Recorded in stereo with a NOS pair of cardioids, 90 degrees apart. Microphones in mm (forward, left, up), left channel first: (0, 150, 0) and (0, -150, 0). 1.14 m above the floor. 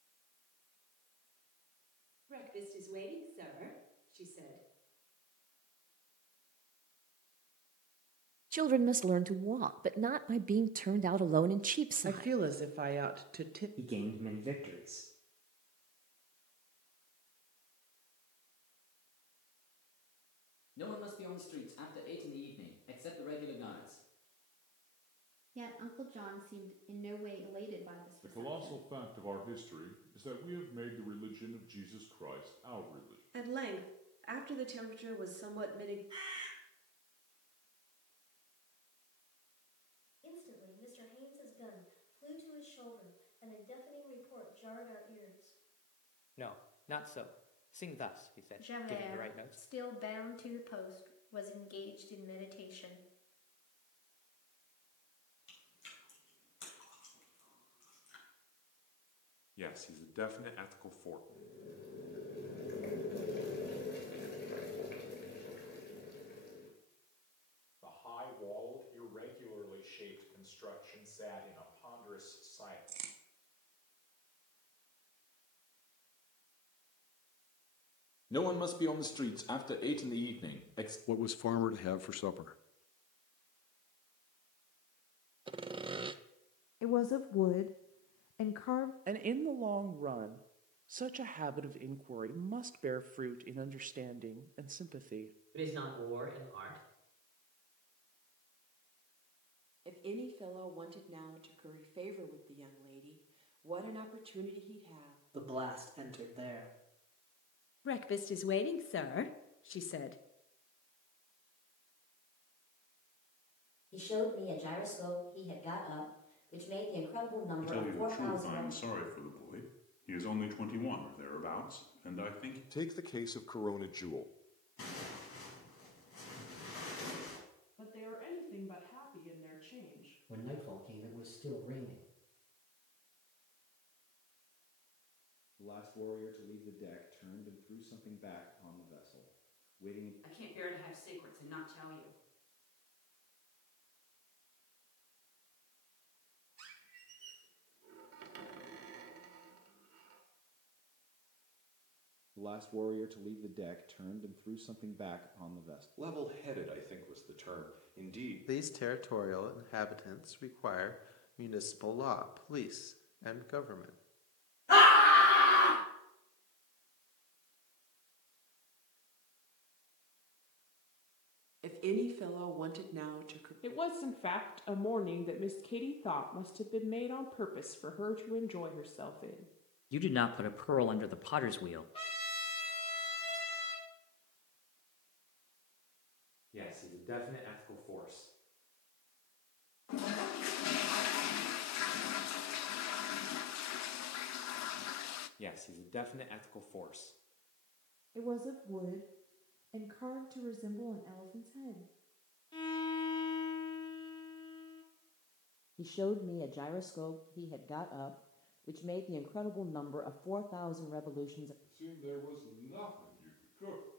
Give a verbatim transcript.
"Breakfast is waiting, sir," she said. Children must learn to walk, but not by being turned out alone in Cheapside. I feel as if I ought to tip. He gained many victories. No one must be on the streets after eight in the evening, except the regular guards. Yet Uncle John seemed in no way elated by this. The colossal fact of our history is that we have made the religion of Jesus Christ our religion. At length, after the temperature was somewhat mitigated. Instantly, Mister Haynes's gun flew to his shoulder, and a deafening report jarred our ears. "No, not so. Sing thus," he said, Javert, giving the right notes. Still bound to the post, was engaged in meditation. Yes, he's a definite ethical force. The high-walled, irregularly shaped construction sat in a ponderous silence. No one must be on the streets after eight in the evening. Ex- what was farmer to have for supper? It was of wood and carved. And in the long run, such a habit of inquiry must bear fruit in understanding and sympathy. It is not war and art. If any fellow wanted now to curry favor with the young lady, what an opportunity he'd have. The blast entered there. "Breakfast is waiting, sir," she said. He showed me a gyroscope he had got up, which made the incredible number of four thousand. To tell you the truth, I'm sorry for the boy. He is only twenty-one or thereabouts, and I think... Take the case of Corona Jewel. But they are anything but happy in their change. When nightfall came, it was still raining. The last warrior to leave the deck turned and threw something back upon the vessel, waiting. I can't bear to have secrets and not tell you. The last warrior to leave the deck turned and threw something back upon the vessel. Level-headed, I think, was the term. Indeed. These territorial inhabitants require municipal law, police, and government. If any fellow wanted now to... It was, in fact, a morning that Miss Katy thought must have been made on purpose for her to enjoy herself in. You did not put a pearl under the potter's wheel. Yes, he's a definite ethical force. Yes, he's a definite ethical force. It was of wood and carved to resemble an elephant's head. He showed me a gyroscope he had got up, which made the incredible number of four thousand revolutions. It seemed there was nothing you could cook.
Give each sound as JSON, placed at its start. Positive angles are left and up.
{"t": 2.3, "sound": "a woman speaking", "azimuth_deg": -30, "distance_m": 4.0}
{"t": 8.5, "sound": "a woman speaking", "azimuth_deg": -30, "distance_m": 0.6}
{"t": 12.1, "sound": "a woman speaking", "azimuth_deg": -35, "distance_m": 1.0}
{"t": 13.8, "sound": "a man speaking", "azimuth_deg": -20, "distance_m": 1.4}
{"t": 20.8, "sound": "a man speaking", "azimuth_deg": 70, "distance_m": 2.0}
{"t": 25.6, "sound": "a woman speaking", "azimuth_deg": -25, "distance_m": 1.7}
{"t": 28.2, "sound": "a man speaking", "azimuth_deg": -15, "distance_m": 1.3}
{"t": 33.3, "sound": "a woman speaking", "azimuth_deg": -40, "distance_m": 2.5}
{"t": 36.1, "sound": "a bird", "azimuth_deg": -15, "distance_m": 3.5}
{"t": 40.2, "sound": "a woman speaking", "azimuth_deg": 25, "distance_m": 5.0}
{"t": 46.4, "sound": "a man speaking", "azimuth_deg": 25, "distance_m": 0.9}
{"t": 48.6, "sound": "a woman speaking", "azimuth_deg": 55, "distance_m": 2.0}
{"t": 55.5, "sound": "chewing", "azimuth_deg": 40, "distance_m": 5.5}
{"t": 59.6, "sound": "a man speaking", "azimuth_deg": 65, "distance_m": 1.3}
{"t": 61.3, "sound": "boiling", "azimuth_deg": 35, "distance_m": 3.0}
{"t": 67.8, "sound": "a man speaking", "azimuth_deg": 15, "distance_m": 5.5}
{"t": 72.9, "sound": "a crack", "azimuth_deg": -70, "distance_m": 1.2}
{"t": 78.3, "sound": "a man speaking", "azimuth_deg": 15, "distance_m": 1.6}
{"t": 81.1, "sound": "a man speaking", "azimuth_deg": 60, "distance_m": 0.6}
{"t": 85.5, "sound": "sawing", "azimuth_deg": -20, "distance_m": 0.5}
{"t": 86.8, "sound": "a woman speaking", "azimuth_deg": 65, "distance_m": 0.6}
{"t": 89.1, "sound": "a woman speaking", "azimuth_deg": -30, "distance_m": 0.6}
{"t": 95.5, "sound": "a man speaking", "azimuth_deg": -45, "distance_m": 4.0}
{"t": 99.8, "sound": "a woman speaking", "azimuth_deg": -20, "distance_m": 2.0}
{"t": 105.3, "sound": "a man speaking", "azimuth_deg": -20, "distance_m": 3.0}
{"t": 107.8, "sound": "a woman speaking", "azimuth_deg": 45, "distance_m": 1.1}
{"t": 113.9, "sound": "a woman speaking", "azimuth_deg": 25, "distance_m": 5.0}
{"t": 117.6, "sound": "a man speaking", "azimuth_deg": 30, "distance_m": 2.0}
{"t": 122.7, "sound": "a man speaking", "azimuth_deg": 15, "distance_m": 0.7}
{"t": 124.8, "sound": "tearing paper", "azimuth_deg": 50, "distance_m": 5.5}
{"t": 127.8, "sound": "a woman speaking", "azimuth_deg": 20, "distance_m": 6.5}
{"t": 130.3, "sound": "a man speaking", "azimuth_deg": 25, "distance_m": 6.0}
{"t": 135.6, "sound": "a man speaking", "azimuth_deg": 35, "distance_m": 1.5}
{"t": 140.2, "sound": "a woman speaking", "azimuth_deg": 60, "distance_m": 4.5}
{"t": 146.6, "sound": "a squeak", "azimuth_deg": -55, "distance_m": 1.8}
{"t": 152.4, "sound": "a man speaking", "azimuth_deg": -20, "distance_m": 0.7}
{"t": 156.0, "sound": "a man speaking", "azimuth_deg": -20, "distance_m": 2.0}
{"t": 158.5, "sound": "a man speaking", "azimuth_deg": 65, "distance_m": 0.9}
{"t": 164.7, "sound": "a scream", "azimuth_deg": 30, "distance_m": 5.5}
{"t": 171.6, "sound": "a woman speaking", "azimuth_deg": -65, "distance_m": 1.5}
{"t": 173.6, "sound": "a woman speaking", "azimuth_deg": 20, "distance_m": 1.1}
{"t": 179.9, "sound": "a man speaking", "azimuth_deg": 55, "distance_m": 0.9}
{"t": 181.9, "sound": "a trumpet", "azimuth_deg": 20, "distance_m": 4.5}
{"t": 186.5, "sound": "a man speaking", "azimuth_deg": 35, "distance_m": 3.0}
{"t": 189.9, "sound": "a toilet flushing", "azimuth_deg": 70, "distance_m": 0.7}
{"t": 195.4, "sound": "a man speaking", "azimuth_deg": 25, "distance_m": 1.1}
{"t": 198.2, "sound": "a woman speaking", "azimuth_deg": -15, "distance_m": 1.3}
{"t": 202.5, "sound": "a violin", "azimuth_deg": 15, "distance_m": 1.4}
{"t": 205.8, "sound": "a woman speaking", "azimuth_deg": 15, "distance_m": 0.6}
{"t": 211.6, "sound": "a man speaking", "azimuth_deg": 30, "distance_m": 3.0}